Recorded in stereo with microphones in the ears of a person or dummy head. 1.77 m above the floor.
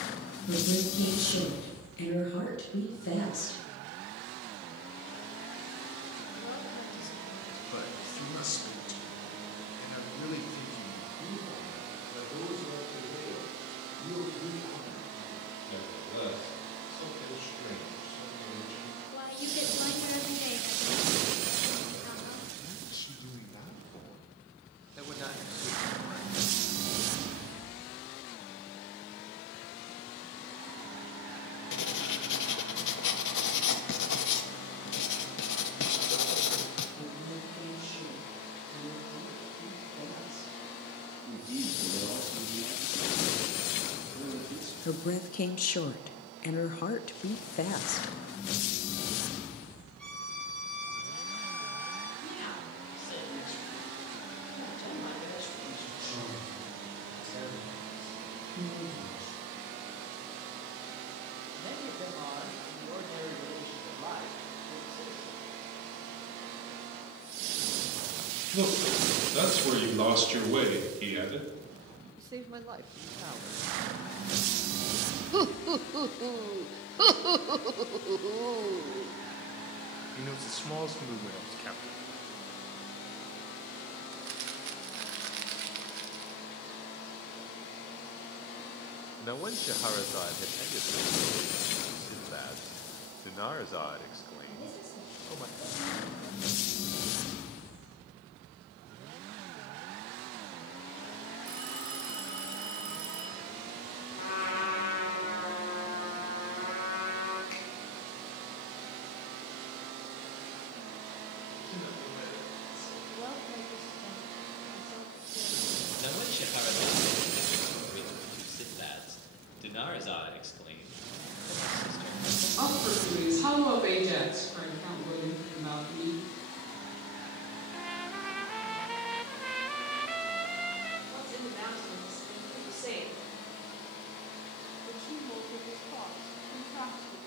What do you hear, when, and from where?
0.5 s a woman speaking: 75° left (ahead or behind), 2.5 m
6.3 s a woman speaking: 75° left (ahead or behind), 1.7 m
7.7 s a man speaking: 80° left, 1.7 m
11.2 s a man speaking: 5° right (ahead or behind), 5 m
15.7 s a man speaking: 55° left (ahead or behind), 5 m
19.1 s a woman speaking: 60° left (ahead or behind), 1.5 m
22.5 s a man speaking: 20° left (ahead or behind), 1.3 m
25.0 s a man speaking: 5° right (ahead or behind), 1.3 m
31.7 s writing: 70° left (ahead or behind), 0.7 m
37.0 s a woman speaking: 25° left (ahead or behind), 6.5 m
41.2 s a man speaking: 15° left (ahead or behind), 6.5 m
44.9 s a woman speaking: 50° left (ahead or behind), 0.5 m
50.0 s a violin: 5° left (ahead or behind), 4 m
52.2 s a woman speaking: 40° left (ahead or behind), 3.5 m
55.9 s a man speaking: 20° right (ahead or behind), 3.5 m
61.6 s a man speaking: 15° right (ahead or behind), 2 m
68.5 s a man speaking: 45° right (ahead or behind), 3 m
72.2 s a man speaking: 25° right (ahead or behind), 0.7 m
75.3 s laughter: 25° right (ahead or behind), 0.6 m
80.2 s a man speaking: 5° left (ahead or behind), 0.8 m
84.1 s crumpling: 50° right (ahead or behind), 0.6 m
89.2 s a man speaking: 25° left (ahead or behind), 0.5 m
94.5 s a woman speaking: 25° left (ahead or behind), 2.5 m
101.5 s a phone ringing: 60° right (ahead or behind), 2.5 m
104.2 s a trumpet: 50° left (ahead or behind), 2.5 m
107.5 s a finger snap: 70° left (ahead or behind), 2.5 m
111.5 s a man speaking: 60° left (ahead or behind), 5 m
113.1 s a woman speaking: 5° left (ahead or behind), 1.3 m
116.0 s a man speaking: 40° left (ahead or behind), 1.6 m
122.6 s a woman speaking: 10° right (ahead or behind), 5 m
127.7 s a trumpet: 5° right (ahead or behind), 0.6 m
131.1 s a woman speaking: 5° left (ahead or behind), 5 m
134.9 s a woman speaking: 30° left (ahead or behind), 1.3 m